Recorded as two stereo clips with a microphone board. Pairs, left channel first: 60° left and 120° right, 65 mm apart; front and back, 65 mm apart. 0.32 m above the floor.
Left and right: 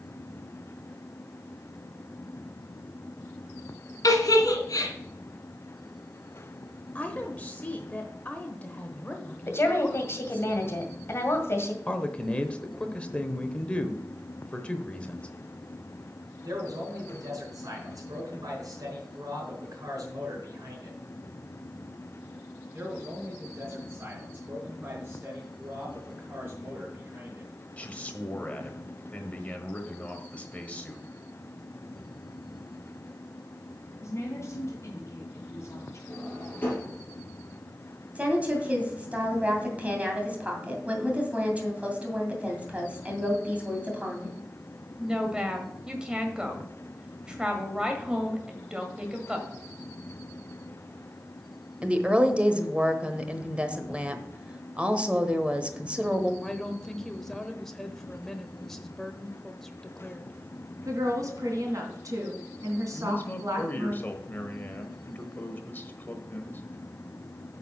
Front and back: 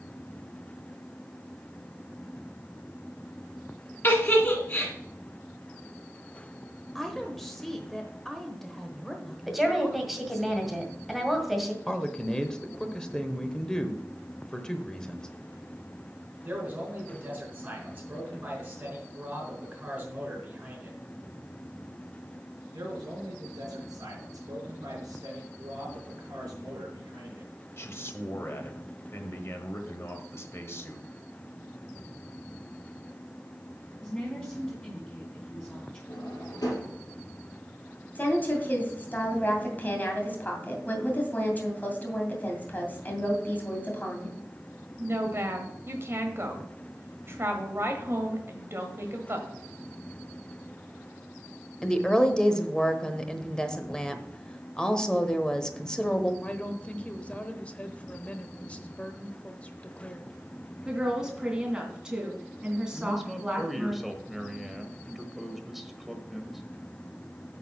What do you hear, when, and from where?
4.0 s a giggle: 55° left, 1.8 m
7.0 s a woman speaking: 80° left, 1.0 m
9.5 s a woman speaking: 90° left, 1.8 m
11.9 s a man speaking: 55° left, 0.9 m
16.4 s a man speaking: 125° right, 4 m
22.7 s a man speaking: 175° right, 4 m
27.8 s a man speaking: 5° left, 1.3 m
34.0 s a woman speaking: 55° left, 1.9 m
36.1 s a drawer: straight ahead, 3.5 m
38.1 s a woman speaking: 55° right, 2.5 m
45.0 s a woman speaking: 170° left, 1.8 m
51.8 s a woman speaking: 70° right, 1.0 m
56.4 s a woman speaking: 15° right, 0.9 m
60.9 s a woman speaking: 105° right, 2.5 m
62.9 s a man speaking: 95° left, 1.2 m